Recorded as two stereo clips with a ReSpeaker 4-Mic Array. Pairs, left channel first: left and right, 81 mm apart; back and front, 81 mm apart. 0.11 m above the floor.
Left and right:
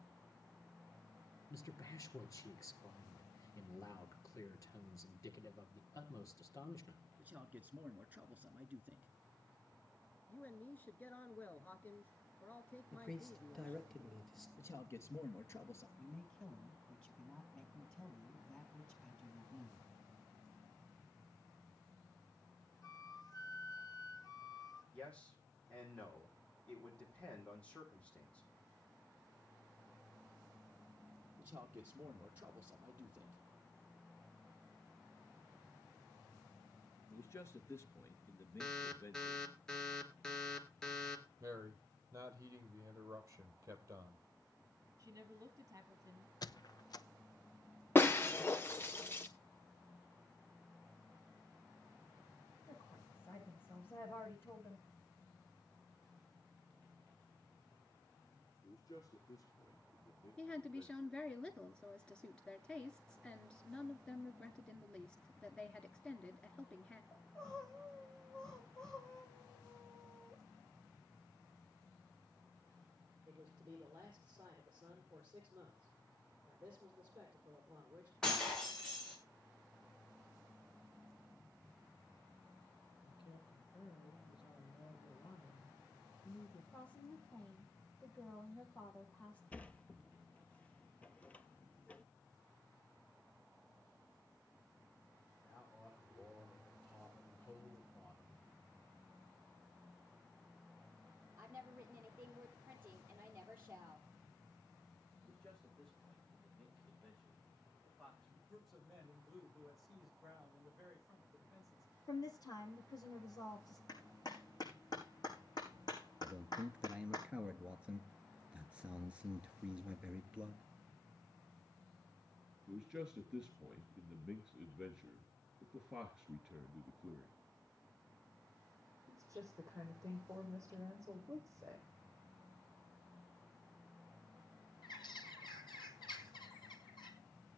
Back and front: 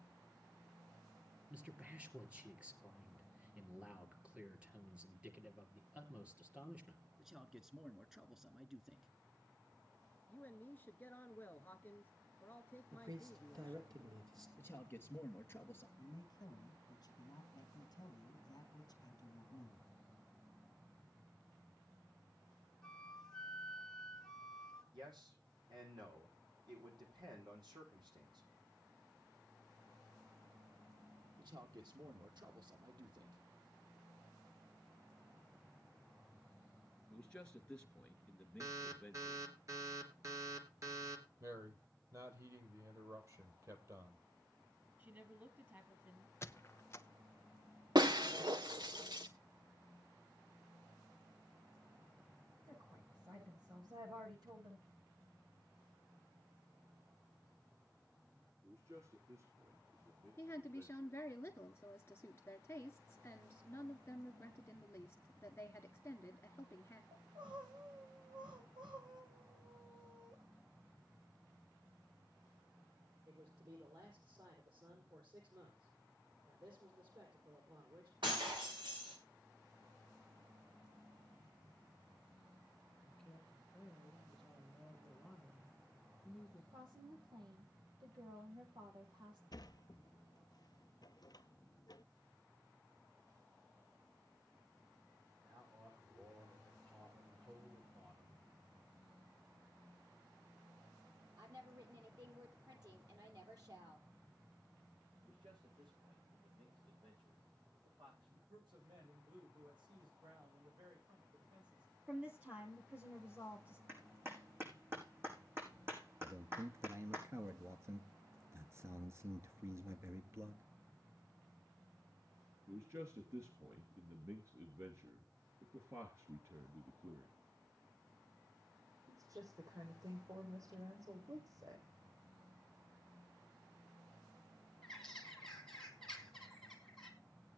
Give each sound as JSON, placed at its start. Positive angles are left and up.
{"t": 1.5, "sound": "a man speaking", "azimuth_deg": 70, "distance_m": 2.5}
{"t": 7.2, "sound": "a man speaking", "azimuth_deg": -75, "distance_m": 1.1}
{"t": 10.3, "sound": "a man speaking", "azimuth_deg": 135, "distance_m": 1.2}
{"t": 12.9, "sound": "a man speaking", "azimuth_deg": 0, "distance_m": 2.5}
{"t": 14.6, "sound": "a man speaking", "azimuth_deg": 130, "distance_m": 1.7}
{"t": 16.0, "sound": "a man speaking", "azimuth_deg": 165, "distance_m": 2.5}
{"t": 22.8, "sound": "a flute", "azimuth_deg": 100, "distance_m": 0.9}
{"t": 24.9, "sound": "a man speaking", "azimuth_deg": 15, "distance_m": 5.0}
{"t": 31.4, "sound": "a man speaking", "azimuth_deg": -25, "distance_m": 3.0}
{"t": 37.1, "sound": "a man speaking", "azimuth_deg": 110, "distance_m": 1.9}
{"t": 38.6, "sound": "an alarm", "azimuth_deg": 10, "distance_m": 2.5}
{"t": 41.4, "sound": "a man speaking", "azimuth_deg": -45, "distance_m": 2.5}
{"t": 45.0, "sound": "a woman speaking", "azimuth_deg": -55, "distance_m": 2.5}
{"t": 46.4, "sound": "a squeak", "azimuth_deg": 120, "distance_m": 0.7}
{"t": 48.0, "sound": "breaking glass", "azimuth_deg": 30, "distance_m": 1.0}
{"t": 52.7, "sound": "a woman speaking", "azimuth_deg": 25, "distance_m": 8.0}
{"t": 58.6, "sound": "a man speaking", "azimuth_deg": 50, "distance_m": 4.5}
{"t": 60.4, "sound": "a woman speaking", "azimuth_deg": 160, "distance_m": 1.4}
{"t": 67.1, "sound": "crying", "azimuth_deg": 10, "distance_m": 3.0}
{"t": 73.2, "sound": "a man speaking", "azimuth_deg": -25, "distance_m": 4.5}
{"t": 78.2, "sound": "breaking glass", "azimuth_deg": 10, "distance_m": 5.5}
{"t": 83.0, "sound": "a man speaking", "azimuth_deg": 95, "distance_m": 3.5}
{"t": 86.7, "sound": "a woman speaking", "azimuth_deg": 15, "distance_m": 4.0}
{"t": 89.5, "sound": "a sliding door", "azimuth_deg": 160, "distance_m": 0.8}
{"t": 95.4, "sound": "a man speaking", "azimuth_deg": 25, "distance_m": 9.0}
{"t": 101.4, "sound": "a woman speaking", "azimuth_deg": -30, "distance_m": 3.5}
{"t": 105.2, "sound": "a man speaking", "azimuth_deg": 10, "distance_m": 7.5}
{"t": 108.5, "sound": "a man speaking", "azimuth_deg": 0, "distance_m": 6.5}
{"t": 112.1, "sound": "a woman speaking", "azimuth_deg": 65, "distance_m": 2.0}
{"t": 113.9, "sound": "a clap", "azimuth_deg": 60, "distance_m": 5.0}
{"t": 116.2, "sound": "a man speaking", "azimuth_deg": -25, "distance_m": 1.4}
{"t": 122.7, "sound": "a man speaking", "azimuth_deg": -15, "distance_m": 1.7}
{"t": 129.1, "sound": "a woman speaking", "azimuth_deg": -45, "distance_m": 7.0}
{"t": 134.8, "sound": "a bird", "azimuth_deg": 95, "distance_m": 2.0}